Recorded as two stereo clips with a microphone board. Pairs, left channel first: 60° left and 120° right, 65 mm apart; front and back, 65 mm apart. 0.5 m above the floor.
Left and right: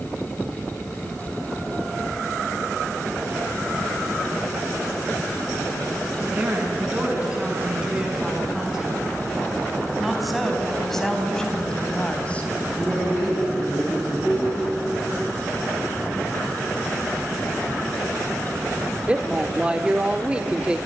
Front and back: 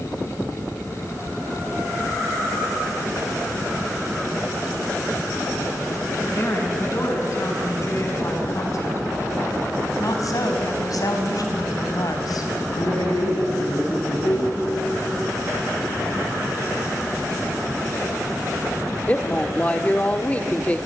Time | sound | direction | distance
6.2 | a woman speaking | 50° right | 5.5 m
12.8 | a woman speaking | 15° right | 5 m
19.1 | a woman speaking | 60° right | 1.1 m